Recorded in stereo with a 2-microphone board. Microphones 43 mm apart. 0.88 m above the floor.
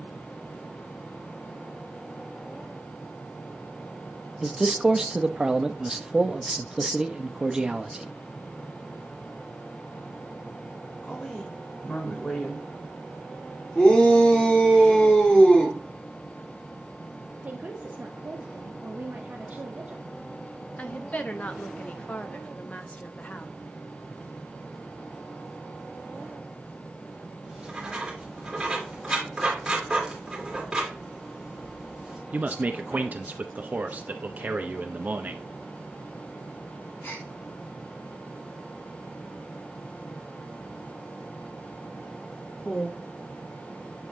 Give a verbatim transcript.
His discourse to the Parliament was full of simplicity and cordiality. Ollie, Margaret William. Ooh! Hey, Grace is not closing, or we might have a chilly vigil. I had better not look any farther for the master of the house. You must make acquaintance with the horse that will carry you in the morning. Oh.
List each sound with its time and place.
4.4 s a man speaking: 15° right (ahead or behind), 0.7 m
11.0 s a woman speaking: 25° left (ahead or behind), 2 m
13.8 s a shout: 25° left (ahead or behind), 1.8 m
17.4 s a woman speaking: 40° right (ahead or behind), 0.7 m
20.8 s a woman speaking: 35° left (ahead or behind), 0.7 m
27.4 s writing: 15° right (ahead or behind), 2 m
32.3 s a man speaking: 40° right (ahead or behind), 0.6 m
37.0 s a gasp: 75° left (ahead or behind), 2.0 m
42.6 s a woman speaking: 15° left (ahead or behind), 1.3 m